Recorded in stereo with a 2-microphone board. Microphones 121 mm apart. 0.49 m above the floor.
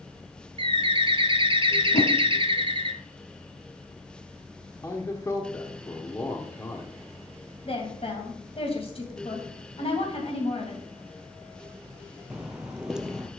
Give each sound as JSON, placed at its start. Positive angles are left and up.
{"t": 0.6, "sound": "a bird", "side_deg": -45, "distance_m": 0.6}
{"t": 1.9, "sound": "a whoosh", "side_deg": 65, "distance_m": 0.9}
{"t": 4.8, "sound": "a man speaking", "side_deg": 25, "distance_m": 0.8}
{"t": 7.7, "sound": "a woman speaking", "side_deg": 50, "distance_m": 3.0}
{"t": 12.3, "sound": "footsteps", "side_deg": -5, "distance_m": 0.8}